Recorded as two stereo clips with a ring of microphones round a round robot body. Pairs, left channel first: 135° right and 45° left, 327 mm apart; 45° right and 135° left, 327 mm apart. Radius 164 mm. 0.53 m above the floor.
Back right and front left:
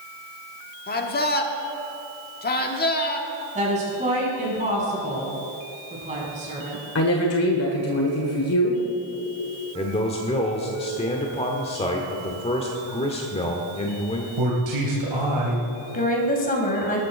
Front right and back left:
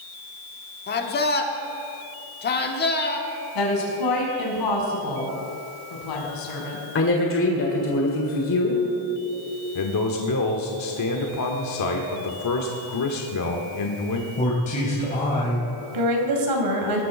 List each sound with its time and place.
0.9 s a man speaking: 90° right, 1.3 m
3.5 s a woman speaking: 25° right, 5 m
7.0 s a woman speaking: 95° right, 1.7 m
9.8 s a man speaking: 65° right, 1.3 m
14.4 s a man speaking: 25° left, 3 m
15.9 s a woman speaking: 160° left, 2.5 m